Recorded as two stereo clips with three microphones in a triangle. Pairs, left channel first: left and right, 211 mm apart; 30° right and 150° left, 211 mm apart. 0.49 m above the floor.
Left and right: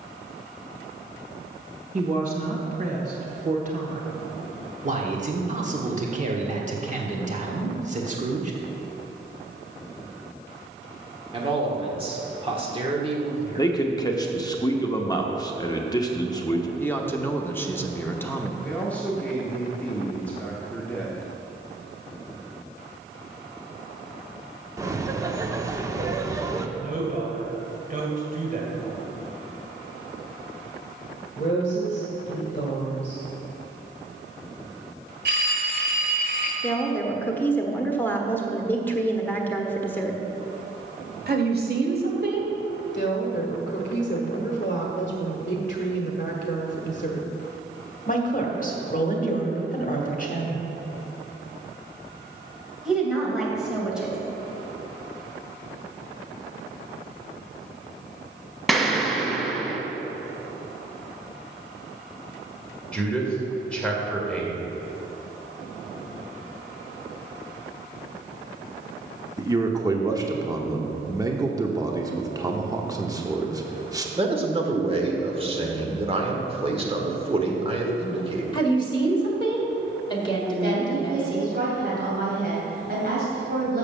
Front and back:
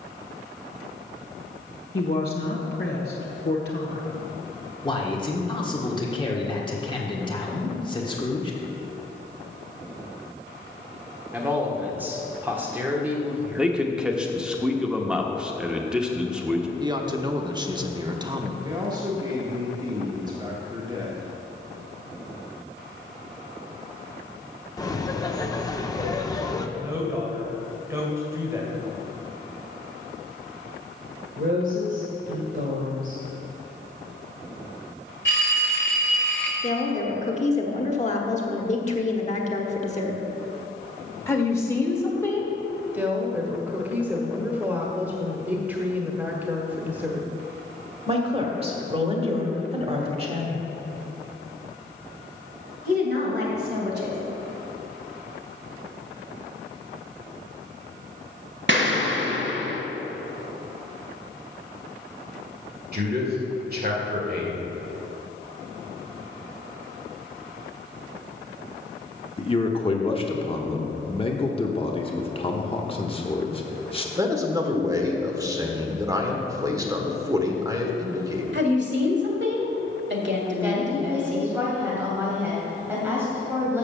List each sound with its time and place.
1.9 s a woman speaking: 50° right, 1.3 m
4.8 s a man speaking: 80° right, 1.5 m
11.3 s a man speaking: 135° right, 1.5 m
13.6 s a man speaking: 75° left, 0.8 m
16.8 s a man speaking: 150° left, 0.7 m
18.6 s a man speaking: 160° left, 1.3 m
24.8 s laughter: 55° right, 0.7 m
26.8 s a woman speaking: 135° right, 2.5 m
31.4 s a woman speaking: 135° left, 2.0 m
35.2 s a phone ringing: 55° right, 1.6 m
36.6 s a woman speaking: 10° left, 1.1 m
41.3 s a woman speaking: 105° right, 1.6 m
42.9 s a woman speaking: 75° left, 1.1 m
48.1 s a woman speaking: 105° left, 1.4 m
52.9 s a woman speaking: 175° right, 2.5 m
58.7 s an explosion: straight behind, 1.3 m
62.9 s a man speaking: 175° left, 1.9 m
69.4 s a man speaking: 40° right, 0.9 m
74.2 s a man speaking: 140° right, 1.3 m
78.5 s a woman speaking: 155° left, 1.8 m
80.6 s a woman speaking: 130° right, 2.5 m